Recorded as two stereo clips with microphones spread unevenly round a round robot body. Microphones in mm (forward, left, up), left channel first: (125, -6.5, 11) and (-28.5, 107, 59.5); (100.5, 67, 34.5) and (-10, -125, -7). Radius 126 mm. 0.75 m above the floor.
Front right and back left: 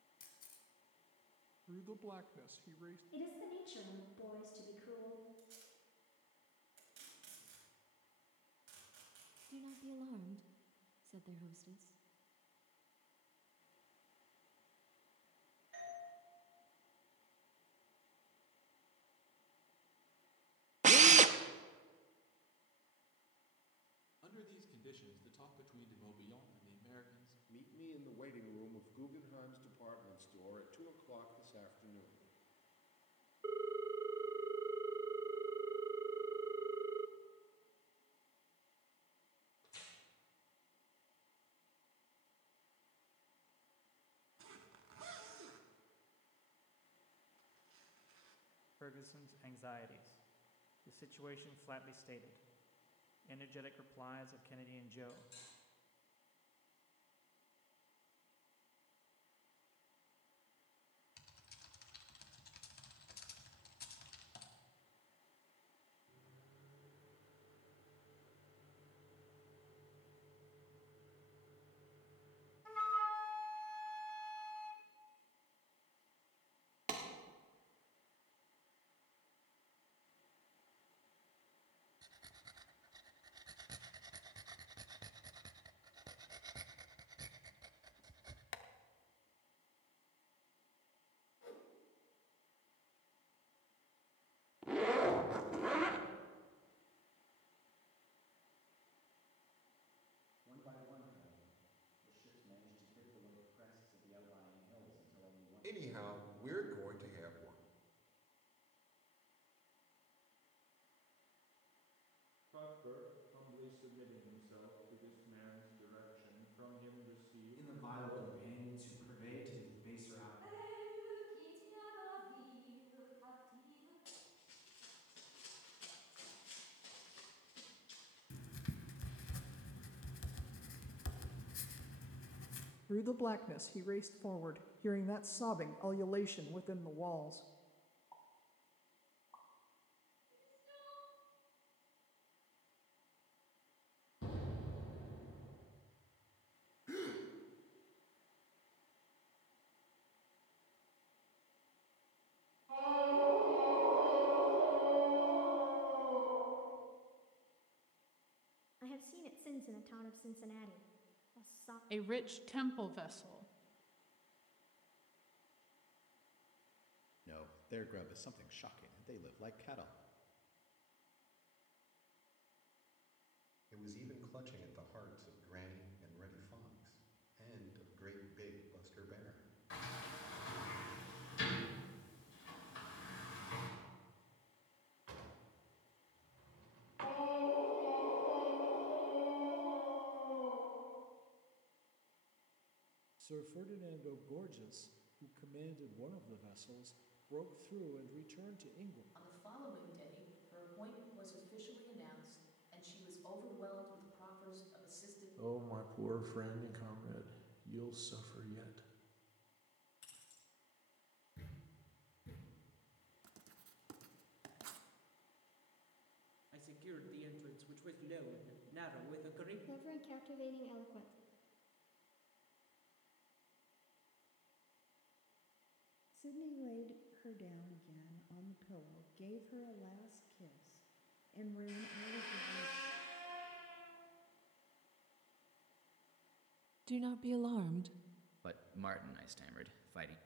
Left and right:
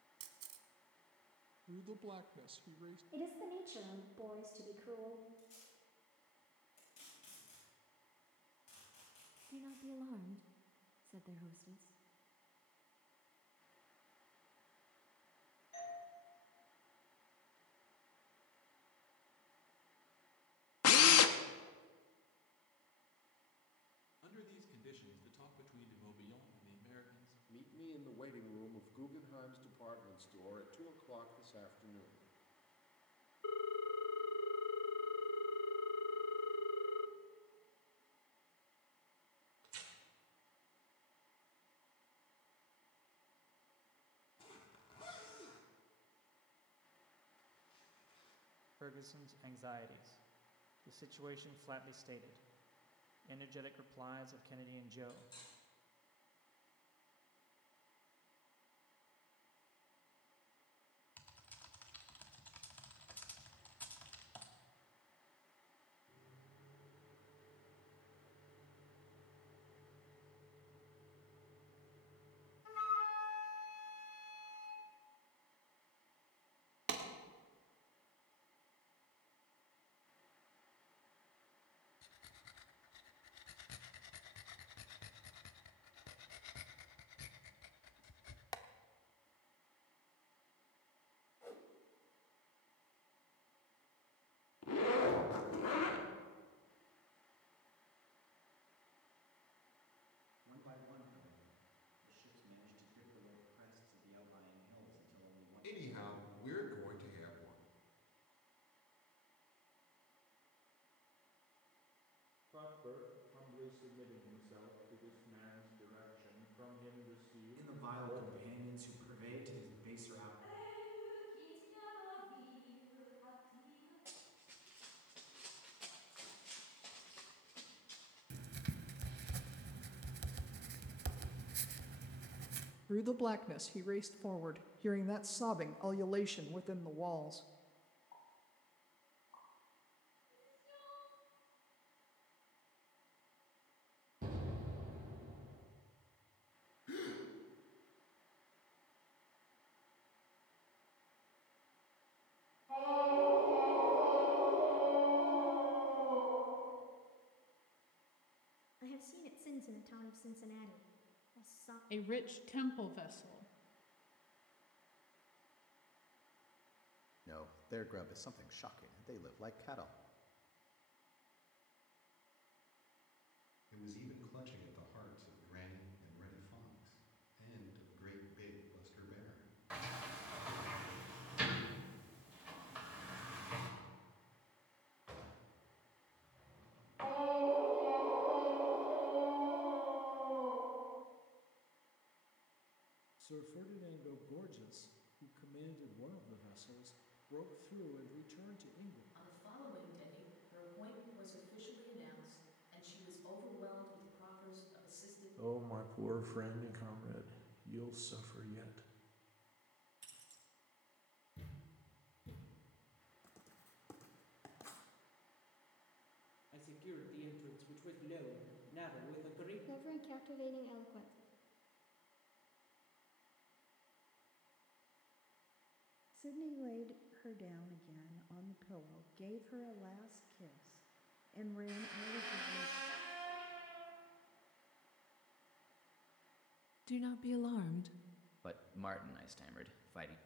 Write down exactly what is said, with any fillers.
Through the blackness we race. It is the nature of boys to be cruel. Do not be alarmed, said their hostess. Under these conditions, the talk between de Maubillon and the Americans... Meet me in the waiting room of Guggenheim's department store at two o'clock this afternoon. Ferguson's anxieties. The situation flatly stated. Energetic replies of Kennedy and Joe. One by one, the ships managed to grip the lower crests of the outlying hills until only one... Anyhow, we're going to have one. Cuthbert, humbly submitting himself to this man's direction, from him received... In the vile companions who purveyed to his baser hour. Through the blackness he raced forward, hearing that sobbing ululation within the walls. I have seen it since in the town of Cincinnati. A rich temple vessel. No, their grub is something shocking. They live like cattle. It was even clutching at the hearts of Granny and Reddy Fox, and of great big Buster Bear. Sir Ferdinando Gorges, who commanded one of the vessels, broke through and returned to England. On the following day, her appointment was officially announced, and she was overwhelmed with proffers of assistance. Oh, my poor friend and comrade, you'll suffer yet. I secured the entrance, which was low, narrow, with a great... Clever and captivating eloquence. Sidney laid her down again on the pillow, gave her a last kiss, and ran out of the house. Do not be alarmed. But Martin, I stammered, fighting.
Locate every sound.
0.2 s a camera shutter: 100° right, 1.4 m
1.7 s a woman speaking: 120° right, 0.7 m
3.1 s a woman speaking: 45° right, 1.5 m
5.4 s tape being pulled: 125° left, 5 m
9.5 s a woman speaking: 165° right, 0.7 m
15.7 s a doorbell: 130° left, 7 m
20.8 s a drill: 85° left, 0.9 m
24.2 s a man speaking: 25° left, 2.5 m
27.5 s a man speaking: 10° right, 1.4 m
33.4 s a ringtone: 70° left, 0.7 m
39.6 s tearing paper: 110° right, 2 m
44.4 s a zipper: 135° left, 1.5 m
48.8 s a man speaking: 80° right, 0.8 m
55.1 s cutlery clinking: 10° right, 5.5 m
61.2 s typing on a keyboard: 25° right, 1.7 m
66.1 s a microwave: 135° left, 7 m
72.7 s a flute: 50° left, 2.5 m
76.9 s a clap: 155° right, 1.7 m
82.0 s breathing: 75° left, 0.6 m
88.5 s tapping: 15° right, 0.8 m
91.4 s a whoosh: 20° right, 2 m
94.6 s a zipper: 50° left, 1.9 m
100.5 s a man speaking: 140° right, 4.5 m
105.6 s a man speaking: 65° left, 2.5 m
112.5 s a man speaking: 170° left, 2 m
117.6 s a man speaking: 105° right, 5 m
120.4 s dripping: 70° left, 6.5 m
124.0 s running footsteps: 40° right, 6 m; by 128.2 s 15° right, 6 m
128.3 s writing: 80° right, 0.8 m
132.9 s a woman speaking: 50° right, 0.5 m
138.1 s a pop: 35° left, 4.5 m
140.3 s crying: 120° left, 7.5 m
144.2 s an explosion: 65° right, 5 m
146.9 s a gasp: 40° left, 4 m
152.7 s a scream: 150° left, 8.5 m
158.8 s a woman speaking: 25° left, 1.1 m
161.9 s a woman speaking: 30° left, 0.9 m
167.3 s a man speaking: 20° right, 0.8 m
173.7 s a man speaking: 65° left, 3.5 m
179.7 s a sliding door: 35° right, 3.5 m
185.1 s a drawer: 155° left, 2 m
187.0 s a scream: 45° right, 1.1 m
193.2 s a man speaking: 95° left, 0.8 m
199.2 s a woman speaking: 40° left, 5.5 m
205.4 s a man speaking: 140° right, 0.9 m
210.0 s keys jangling: 60° right, 8 m
211.4 s a thud: straight ahead, 3.5 m
213.2 s writing: 140° left, 1.0 m
216.5 s a woman speaking: 130° left, 2.0 m
219.7 s a woman speaking: 10° right, 1.3 m
226.1 s a woman speaking: 35° right, 0.8 m
231.7 s a squeak: 45° right, 7 m
236.9 s a woman speaking: 75° left, 0.5 m
238.4 s a man speaking: 160° left, 0.7 m